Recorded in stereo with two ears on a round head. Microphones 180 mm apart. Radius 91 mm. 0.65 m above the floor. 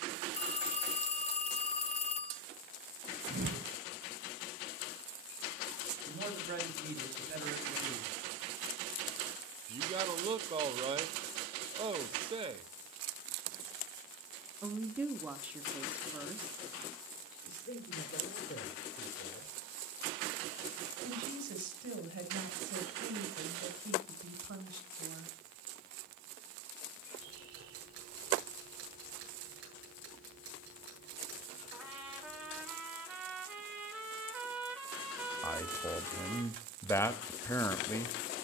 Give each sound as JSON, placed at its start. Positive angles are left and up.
{"t": 0.3, "sound": "a phone ringing", "side_deg": 35, "distance_m": 1.2}
{"t": 3.3, "sound": "a whoosh", "side_deg": -45, "distance_m": 0.9}
{"t": 6.1, "sound": "a man speaking", "side_deg": -45, "distance_m": 3.5}
{"t": 9.7, "sound": "a man speaking", "side_deg": -25, "distance_m": 0.8}
{"t": 14.6, "sound": "a woman speaking", "side_deg": -5, "distance_m": 0.9}
{"t": 17.4, "sound": "a man speaking", "side_deg": 55, "distance_m": 1.9}
{"t": 21.0, "sound": "a woman speaking", "side_deg": -80, "distance_m": 3.0}
{"t": 27.2, "sound": "ticking", "side_deg": -80, "distance_m": 9.5}
{"t": 31.7, "sound": "a trumpet", "side_deg": -5, "distance_m": 2.5}
{"t": 35.4, "sound": "a man speaking", "side_deg": 15, "distance_m": 0.7}